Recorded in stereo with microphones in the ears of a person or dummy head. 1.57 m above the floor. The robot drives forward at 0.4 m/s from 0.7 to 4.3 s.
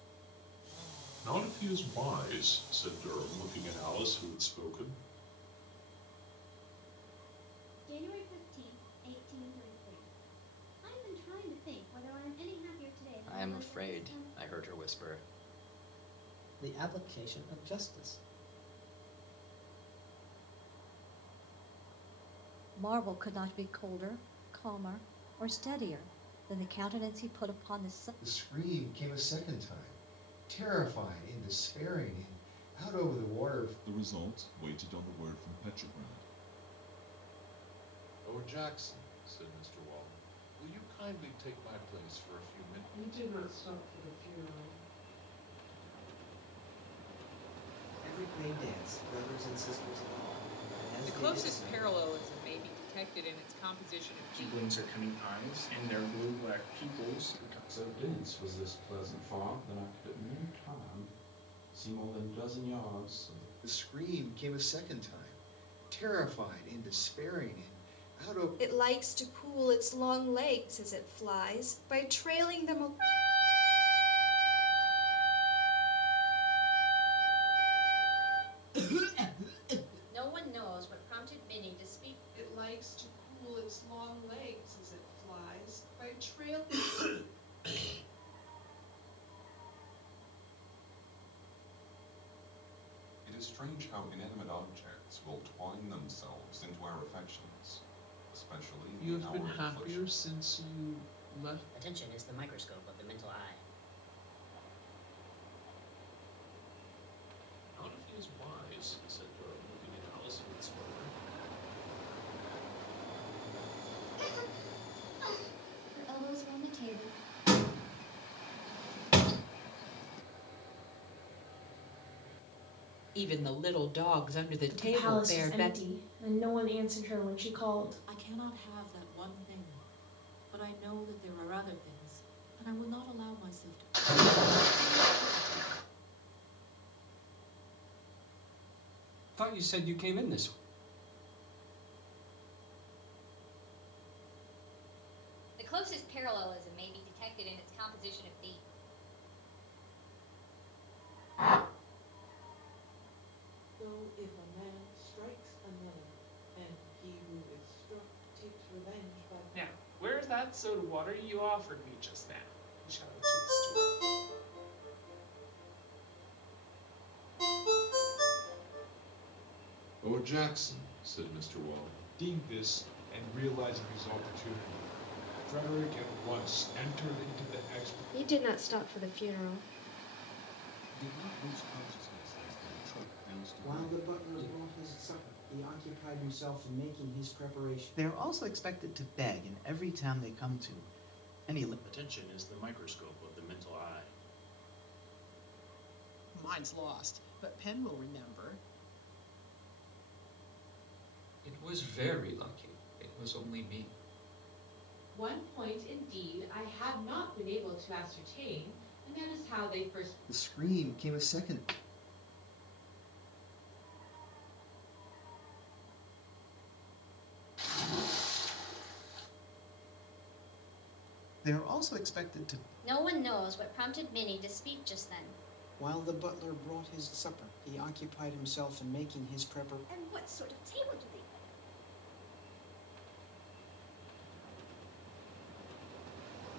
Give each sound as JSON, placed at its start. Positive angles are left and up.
{"t": 1.2, "sound": "a man speaking", "side_deg": -10, "distance_m": 3.0}
{"t": 7.9, "sound": "a woman speaking", "side_deg": -10, "distance_m": 1.4}
{"t": 13.3, "sound": "a man speaking", "side_deg": 15, "distance_m": 0.8}
{"t": 16.6, "sound": "a man speaking", "side_deg": -15, "distance_m": 1.7}
{"t": 22.8, "sound": "a woman speaking", "side_deg": -15, "distance_m": 0.6}
{"t": 28.2, "sound": "a man speaking", "side_deg": 20, "distance_m": 1.8}
{"t": 33.9, "sound": "a man speaking", "side_deg": -50, "distance_m": 0.7}
{"t": 38.2, "sound": "a man speaking", "side_deg": -30, "distance_m": 3.0}
{"t": 42.9, "sound": "a woman speaking", "side_deg": -15, "distance_m": 4.5}
{"t": 48.0, "sound": "a man speaking", "side_deg": -20, "distance_m": 4.5}
{"t": 51.1, "sound": "a woman speaking", "side_deg": 55, "distance_m": 0.7}
{"t": 54.3, "sound": "a man speaking", "side_deg": -25, "distance_m": 2.5}
{"t": 57.7, "sound": "a man speaking", "side_deg": -45, "distance_m": 5.0}
{"t": 63.6, "sound": "a man speaking", "side_deg": -55, "distance_m": 1.8}
{"t": 68.6, "sound": "a woman speaking", "side_deg": 45, "distance_m": 0.9}
{"t": 73.0, "sound": "a trumpet", "side_deg": -25, "distance_m": 5.0}
{"t": 78.7, "sound": "a cough", "side_deg": -70, "distance_m": 1.6}
{"t": 80.1, "sound": "a woman speaking", "side_deg": -50, "distance_m": 3.5}
{"t": 82.3, "sound": "a woman speaking", "side_deg": -10, "distance_m": 4.5}
{"t": 86.7, "sound": "a cough", "side_deg": -45, "distance_m": 4.5}
{"t": 93.2, "sound": "a man speaking", "side_deg": -10, "distance_m": 4.5}
{"t": 99.0, "sound": "a woman speaking", "side_deg": -10, "distance_m": 0.9}
{"t": 101.7, "sound": "a man speaking", "side_deg": -50, "distance_m": 2.5}
{"t": 107.7, "sound": "a man speaking", "side_deg": -10, "distance_m": 4.0}
{"t": 114.2, "sound": "a gasp", "side_deg": -30, "distance_m": 3.5}
{"t": 116.0, "sound": "a woman speaking", "side_deg": -30, "distance_m": 4.0}
{"t": 117.5, "sound": "a door slam", "side_deg": -15, "distance_m": 0.8}
{"t": 123.2, "sound": "a woman speaking", "side_deg": 40, "distance_m": 1.0}
{"t": 124.7, "sound": "a woman speaking", "side_deg": -10, "distance_m": 1.6}
{"t": 128.1, "sound": "a woman speaking", "side_deg": -70, "distance_m": 1.5}
{"t": 133.9, "sound": "a splash", "side_deg": -15, "distance_m": 1.8}
{"t": 139.4, "sound": "a man speaking", "side_deg": -30, "distance_m": 1.5}
{"t": 145.6, "sound": "a woman speaking", "side_deg": -30, "distance_m": 2.5}
{"t": 151.4, "sound": "a whoosh", "side_deg": 25, "distance_m": 0.9}
{"t": 153.8, "sound": "a woman speaking", "side_deg": -30, "distance_m": 2.5}
{"t": 159.5, "sound": "a woman speaking", "side_deg": -40, "distance_m": 4.0}
{"t": 163.2, "sound": "a ringtone", "side_deg": -45, "distance_m": 4.0}
{"t": 170.0, "sound": "a man speaking", "side_deg": -60, "distance_m": 1.3}
{"t": 172.2, "sound": "a man speaking", "side_deg": 0, "distance_m": 3.5}
{"t": 178.1, "sound": "a woman speaking", "side_deg": 40, "distance_m": 0.6}
{"t": 180.9, "sound": "a man speaking", "side_deg": 65, "distance_m": 0.9}
{"t": 183.6, "sound": "a man speaking", "side_deg": -50, "distance_m": 3.0}
{"t": 188.0, "sound": "a man speaking", "side_deg": -5, "distance_m": 1.0}
{"t": 191.8, "sound": "a man speaking", "side_deg": -40, "distance_m": 1.9}
{"t": 196.3, "sound": "a woman speaking", "side_deg": 80, "distance_m": 0.8}
{"t": 201.4, "sound": "a man speaking", "side_deg": -50, "distance_m": 3.0}
{"t": 205.1, "sound": "a woman speaking", "side_deg": -15, "distance_m": 5.0}
{"t": 210.3, "sound": "a man speaking", "side_deg": 65, "distance_m": 1.3}
{"t": 211.7, "sound": "a cupboard door", "side_deg": 0, "distance_m": 0.7}
{"t": 217.6, "sound": "a splash", "side_deg": -5, "distance_m": 3.5}
{"t": 221.4, "sound": "a man speaking", "side_deg": 70, "distance_m": 1.0}
{"t": 222.8, "sound": "a woman speaking", "side_deg": 30, "distance_m": 1.2}
{"t": 225.8, "sound": "a man speaking", "side_deg": 30, "distance_m": 1.1}
{"t": 229.9, "sound": "a woman speaking", "side_deg": -35, "distance_m": 1.6}